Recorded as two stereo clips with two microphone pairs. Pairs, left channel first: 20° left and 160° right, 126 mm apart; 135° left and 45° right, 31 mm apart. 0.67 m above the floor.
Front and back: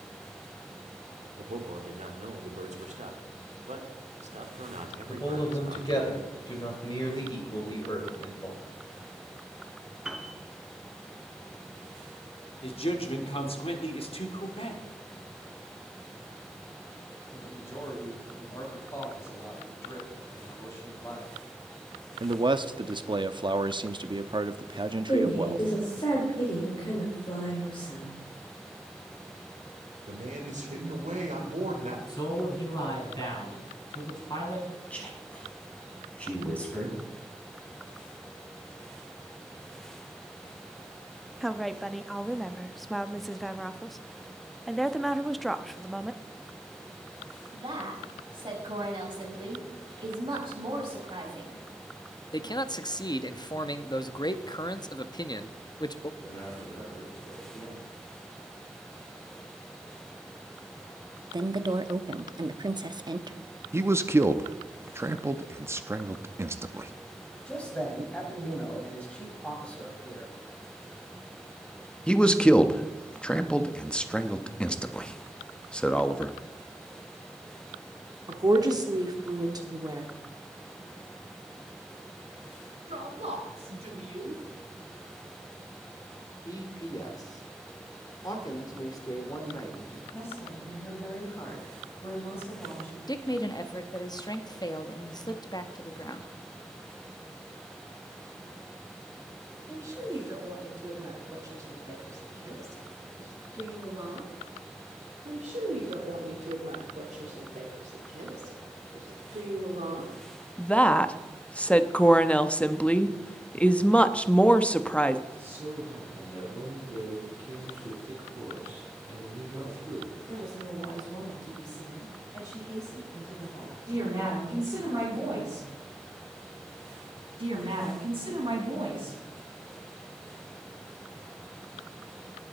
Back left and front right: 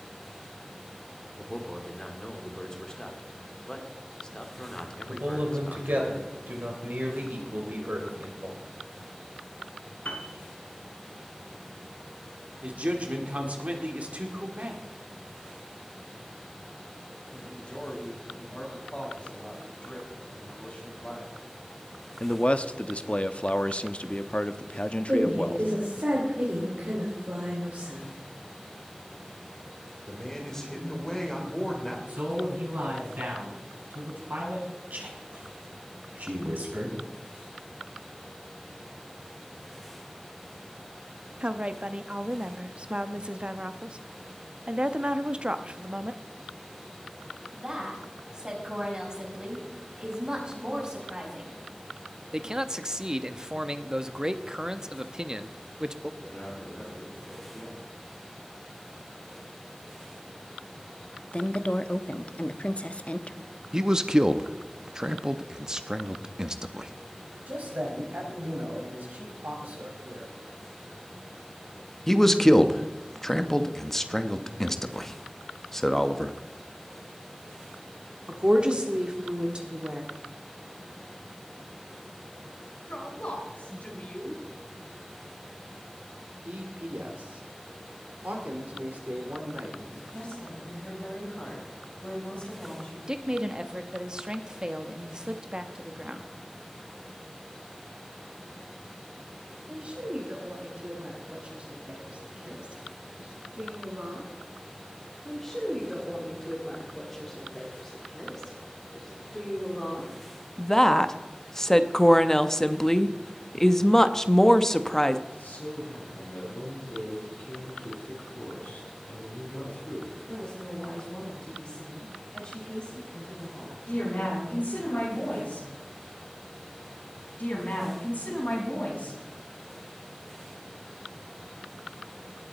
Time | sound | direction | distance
1.4 | a man speaking | 170° right | 1.9 m
5.1 | a man speaking | 35° right | 2.5 m
10.1 | a piano | 115° left | 2 m
12.6 | a man speaking | 15° right | 1.9 m
17.3 | a man speaking | 85° left | 5 m
22.2 | a man speaking | 160° left | 0.7 m
25.1 | a woman speaking | 30° right | 3 m
30.1 | a man speaking | 155° right | 2 m
32.1 | a man speaking | 40° right | 7.5 m
34.9 | a man speaking | 60° right | 5 m
41.4 | a woman speaking | 70° right | 0.7 m
47.5 | a woman speaking | 110° right | 4.5 m
52.3 | a man speaking | 5° left | 0.7 m
56.2 | a man speaking | 80° left | 6 m
61.3 | a woman speaking | 155° left | 0.7 m
63.7 | a man speaking | 105° right | 0.6 m
67.5 | a man speaking | 60° right | 4.5 m
72.1 | a man speaking | 85° left | 0.7 m
78.3 | a woman speaking | 105° right | 1.2 m
82.9 | a woman speaking | 165° left | 2.5 m
86.5 | a man speaking | 40° right | 2.5 m
90.1 | a woman speaking | 90° left | 4 m
93.1 | a woman speaking | 5° right | 1.0 m
99.7 | a woman speaking | 95° right | 7.5 m
105.2 | a woman speaking | 150° right | 2 m
110.6 | a woman speaking | 85° left | 0.6 m
115.3 | a man speaking | 130° left | 6 m
120.3 | a woman speaking | 75° left | 4 m
123.9 | a woman speaking | 140° left | 7 m
127.4 | a woman speaking | 150° left | 5 m